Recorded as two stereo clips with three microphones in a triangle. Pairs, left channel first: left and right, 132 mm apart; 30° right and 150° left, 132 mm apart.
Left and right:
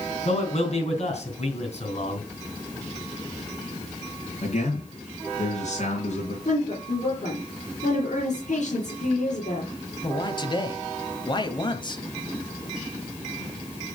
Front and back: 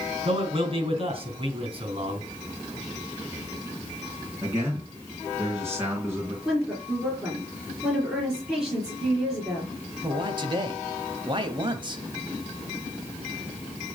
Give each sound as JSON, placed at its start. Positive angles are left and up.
{"t": 0.2, "sound": "a man speaking", "azimuth_deg": 110, "distance_m": 3.0}
{"t": 4.4, "sound": "a man speaking", "azimuth_deg": 80, "distance_m": 3.5}
{"t": 6.5, "sound": "a woman speaking", "azimuth_deg": 65, "distance_m": 5.0}
{"t": 10.0, "sound": "a man speaking", "azimuth_deg": 120, "distance_m": 1.2}